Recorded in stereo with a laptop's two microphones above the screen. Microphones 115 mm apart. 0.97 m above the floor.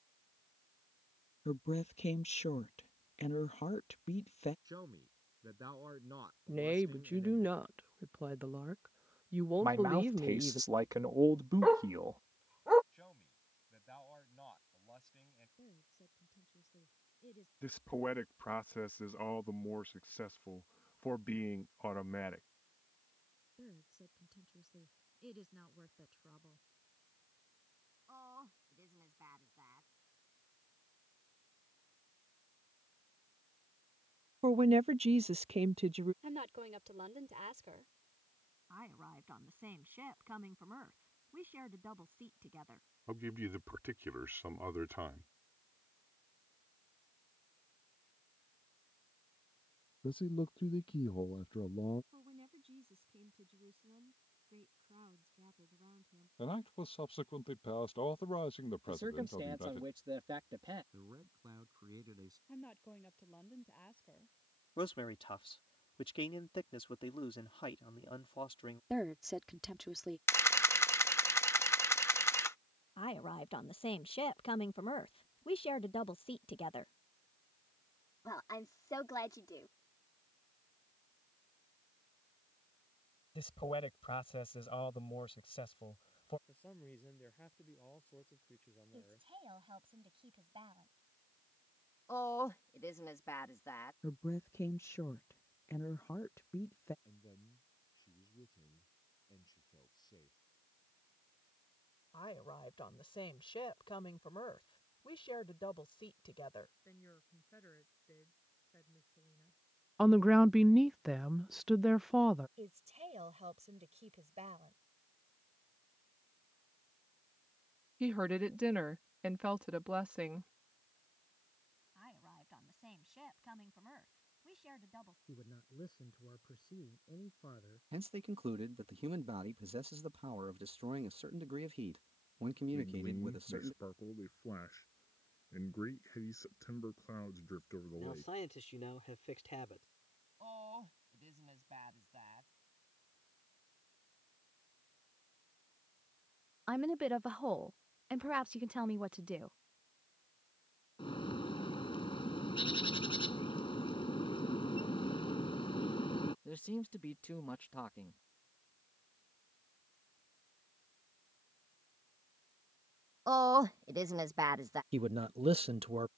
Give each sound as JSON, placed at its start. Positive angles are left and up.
{"t": 1.4, "sound": "a woman speaking", "side_deg": 70}
{"t": 4.7, "sound": "a man speaking", "side_deg": -35}
{"t": 6.5, "sound": "a woman speaking", "side_deg": -15}
{"t": 9.6, "sound": "a man speaking", "side_deg": -30}
{"t": 11.6, "sound": "a dog barking", "side_deg": -10}
{"t": 12.9, "sound": "a man speaking", "side_deg": 5}
{"t": 15.6, "sound": "a woman speaking", "side_deg": 80}
{"t": 17.6, "sound": "a man speaking", "side_deg": 15}
{"t": 23.6, "sound": "a woman speaking", "side_deg": -5}
{"t": 28.1, "sound": "a woman speaking", "side_deg": -25}
{"t": 34.4, "sound": "a woman speaking", "side_deg": -65}
{"t": 36.2, "sound": "a woman speaking", "side_deg": -85}
{"t": 38.7, "sound": "a woman speaking", "side_deg": -15}
{"t": 43.1, "sound": "a man speaking", "side_deg": -20}
{"t": 50.0, "sound": "a man speaking", "side_deg": 45}
{"t": 52.1, "sound": "a woman speaking", "side_deg": -55}
{"t": 56.4, "sound": "a man speaking", "side_deg": 55}
{"t": 58.9, "sound": "a man speaking", "side_deg": -40}
{"t": 60.9, "sound": "a man speaking", "side_deg": -35}
{"t": 62.5, "sound": "a woman speaking", "side_deg": 10}
{"t": 64.8, "sound": "a man speaking", "side_deg": 45}
{"t": 68.9, "sound": "a woman speaking", "side_deg": 0}
{"t": 70.3, "sound": "a camera shutter", "side_deg": 25}
{"t": 73.0, "sound": "a woman speaking", "side_deg": 50}
{"t": 78.2, "sound": "a woman speaking", "side_deg": 30}
{"t": 83.3, "sound": "a man speaking", "side_deg": 50}
{"t": 86.5, "sound": "a man speaking", "side_deg": 15}
{"t": 88.9, "sound": "a woman speaking", "side_deg": -50}
{"t": 92.1, "sound": "a woman speaking", "side_deg": 25}
{"t": 94.0, "sound": "a woman speaking", "side_deg": 20}
{"t": 97.0, "sound": "a man speaking", "side_deg": 35}
{"t": 102.1, "sound": "a woman speaking", "side_deg": 45}
{"t": 106.8, "sound": "a woman speaking", "side_deg": 25}
{"t": 110.0, "sound": "a woman speaking", "side_deg": -5}
{"t": 112.6, "sound": "a woman speaking", "side_deg": -75}
{"t": 118.0, "sound": "a woman speaking", "side_deg": -10}
{"t": 122.0, "sound": "a woman speaking", "side_deg": -5}
{"t": 125.3, "sound": "a man speaking", "side_deg": 40}
{"t": 127.9, "sound": "a man speaking", "side_deg": -55}
{"t": 132.7, "sound": "a man speaking", "side_deg": 30}
{"t": 138.0, "sound": "a man speaking", "side_deg": 75}
{"t": 140.4, "sound": "a woman speaking", "side_deg": -75}
{"t": 146.7, "sound": "a woman speaking", "side_deg": -10}
{"t": 151.0, "sound": "a bird", "side_deg": 45}
{"t": 156.4, "sound": "a man speaking", "side_deg": 15}
{"t": 163.3, "sound": "a woman speaking", "side_deg": -30}
{"t": 164.9, "sound": "a man speaking", "side_deg": -60}